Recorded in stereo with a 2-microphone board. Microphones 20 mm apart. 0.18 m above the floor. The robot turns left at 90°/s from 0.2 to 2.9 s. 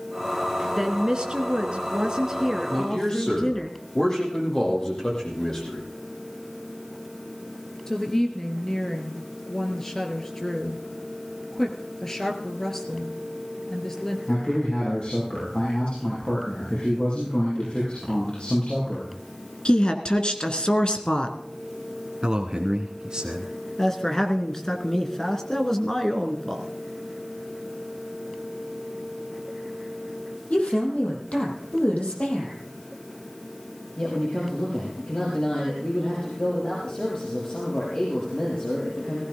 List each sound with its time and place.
0.8 s a woman speaking: 10° right, 2 m; by 3.7 s 160° left, 2 m
2.7 s a man speaking: 10° left (ahead or behind), 7.5 m; by 5.9 s 30° left (ahead or behind), 7.5 m
7.9 s a woman speaking: 20° left (ahead or behind), 3 m
14.3 s a man speaking: 55° left (ahead or behind), 7 m
19.6 s a woman speaking: 45° left (ahead or behind), 1.7 m
22.2 s a man speaking: 35° right (ahead or behind), 1.5 m
23.8 s a man speaking: 25° left (ahead or behind), 1.9 m
30.5 s a woman speaking: 80° left, 6 m
34.0 s a man speaking: 55° left (ahead or behind), 5.5 m